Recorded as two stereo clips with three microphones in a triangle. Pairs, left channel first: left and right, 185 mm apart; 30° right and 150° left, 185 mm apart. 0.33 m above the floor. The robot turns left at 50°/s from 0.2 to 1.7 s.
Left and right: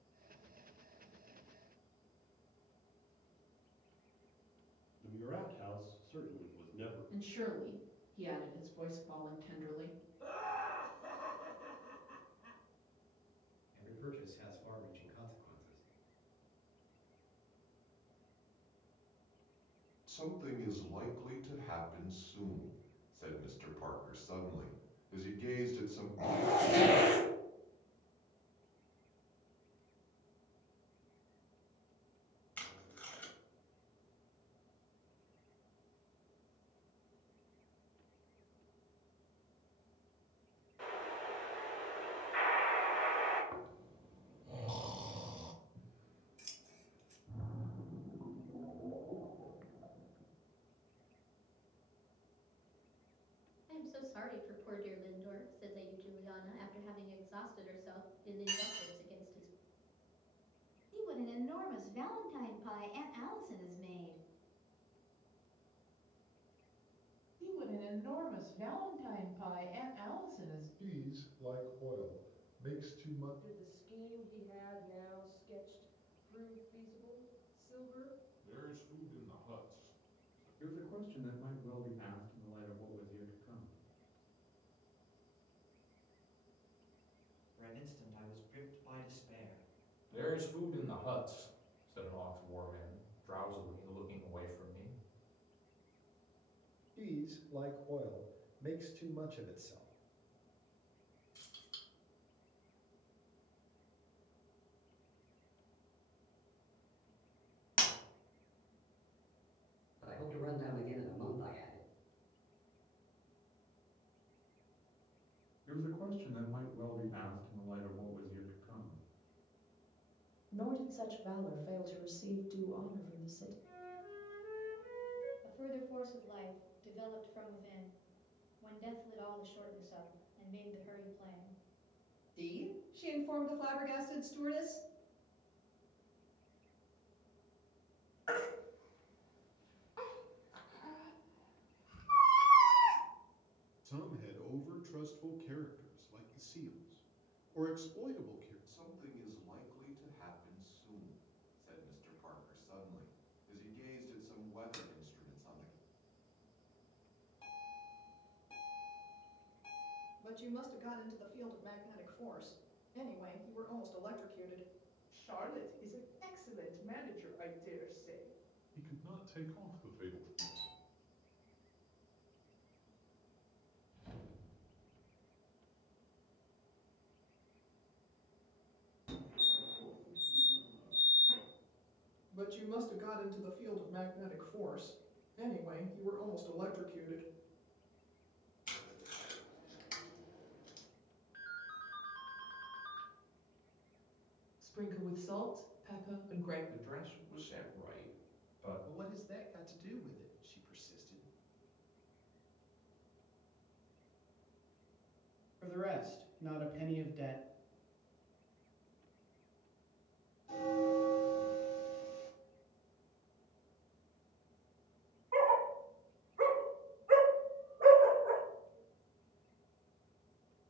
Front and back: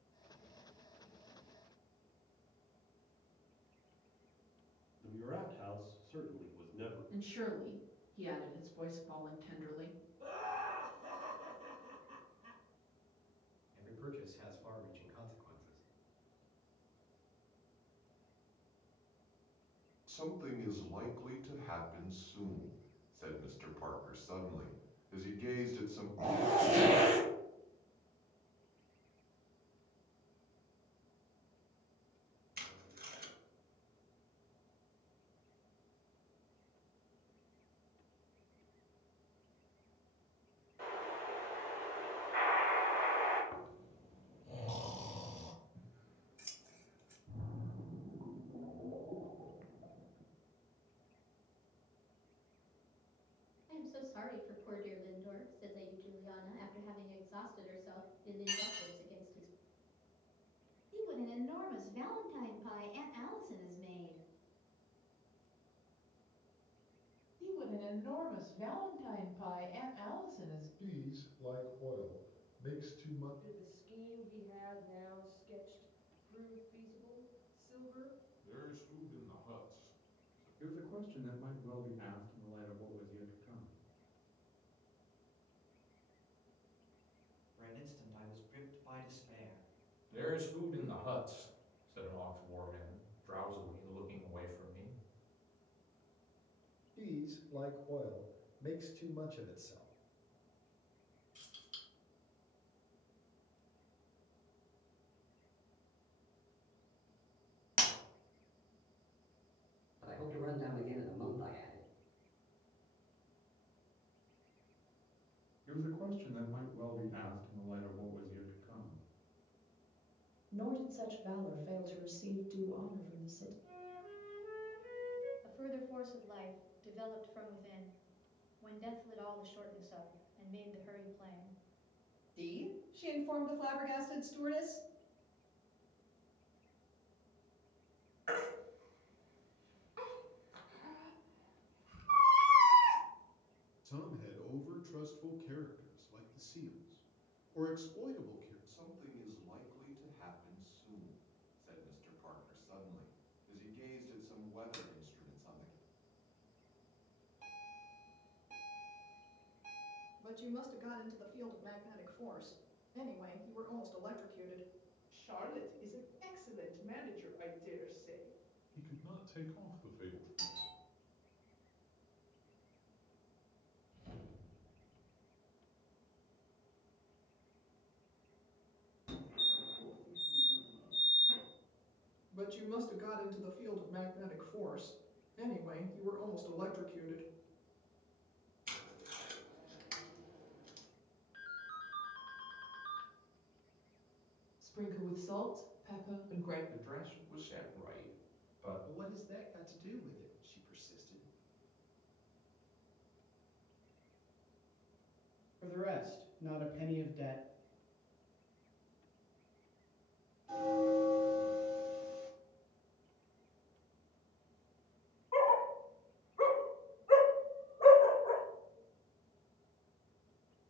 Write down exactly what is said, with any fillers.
The Murat house certainly was never... And surely, he added, his voice falling tenderly, every purchase has far-reaching consequences. Something is likely to happen soon, said Mister Parker suddenly, as he gazed at some... "I am so sorry for poor dear Lindor," said Lady Juliana, after having exhausted herself in invectives against his... "See what an enormous Valentine pie Aunt Allison has made." "See what an enormous Valentine pie Aunt Allison has..." Cheese, like oil, makes too much... Did the scheme he had now sketched prove feasible, Silver? There's food in the huts. It was a question that might well be asked in the light of what was yet to come. For an instant I was gripped by despair. "There's food in the huts," said an ox-war man, drowsily looking away from me. Cheese, like oil, makes too much of itself. "But I hope to run down again in a month," I added. It was a question that might well be asked in the light of what was yet to come. Nor did such valor fail to receive due honor from the city. A further force of life developed from within, when death lit all the shortness of, and made the hurry plain. "See?" she informed the flabbergasted stewardess. Some had over-trustful characters like the Seals, or exploitable characters. Something is likely to happen soon, said Mister Parker suddenly, as he gazed at some weather instruments on the... "But you must have got into the field of magnetic force. Anyway, you were almost electrocuted." "Charlotte is an excellent manager, I dare say." He could not take off the fatal... "But you must have got into the field of magnetic force. Anyway, you were almost electrocuted." "Sprinkle with salt, pepper, and grape..." The dress was set right, but... "But what has that got to do with it?" she persisted. For the rest, not a penny of debt.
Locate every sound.
5.0 s a man speaking: 80° left, 1.8 m
7.1 s a woman speaking: 130° left, 1.7 m
10.2 s laughter: 170° left, 1.3 m
13.7 s a man speaking: 90° left, 2.0 m
20.1 s a man speaking: 85° left, 1.5 m
26.2 s a zipper: 105° left, 1.1 m
32.6 s tape being pulled: 170° left, 0.6 m
40.8 s an explosion: straight behind, 1.9 m
43.5 s snoring: 45° right, 0.6 m
45.8 s scissors: 135° right, 0.8 m
47.3 s a splash: 175° right, 0.6 m
53.7 s a woman speaking: 5° right, 1.5 m
58.5 s dishes clattering: 160° left, 1.3 m
60.9 s a woman speaking: straight behind, 1.4 m
67.4 s a woman speaking: 45° right, 1.3 m
70.8 s a man speaking: 60° right, 1.0 m
73.4 s a woman speaking: 155° left, 1.3 m
78.4 s a man speaking: 100° right, 1.1 m
80.6 s a man speaking: 135° left, 1.3 m
87.6 s a man speaking: 115° left, 1.7 m
90.1 s a man speaking: 145° left, 1.7 m
97.0 s a man speaking: 45° right, 0.8 m
101.3 s keys jangling: 150° left, 1.2 m
107.8 s breaking glass: 120° left, 0.9 m
110.0 s a man speaking: 110° left, 1.3 m
115.7 s a man speaking: 140° left, 1.8 m
120.5 s a woman speaking: 150° left, 1.2 m
123.6 s a flute: 100° left, 1.9 m
125.4 s a woman speaking: 65° left, 1.1 m
132.4 s a woman speaking: 125° left, 1.2 m
138.3 s a baby crying: 150° left, 0.6 m
143.8 s a man speaking: 50° right, 0.8 m
148.7 s a man speaking: 140° left, 1.5 m
154.7 s a finger snap: straight behind, 1.2 m
156.8 s a bell: 135° left, 0.8 m
160.2 s a woman speaking: 90° left, 1.1 m
165.1 s a woman speaking: 155° left, 1.5 m
168.8 s a man speaking: 40° right, 0.9 m
170.4 s a doorbell: 70° left, 1.8 m
173.9 s a whoosh: 175° right, 0.7 m
179.1 s a fire alarm: 165° right, 1.9 m
182.3 s a woman speaking: 105° right, 1.4 m
188.7 s tape being pulled: 125° left, 0.8 m
191.3 s a ringtone: 160° right, 0.9 m
194.6 s a woman speaking: 10° left, 1.3 m
196.7 s a man speaking: 105° left, 1.8 m
198.8 s a man speaking: straight behind, 1.2 m
205.6 s a man speaking: straight ahead, 0.9 m
210.5 s a bell: 65° left, 1.2 m
215.3 s a dog barking: 75° right, 0.5 m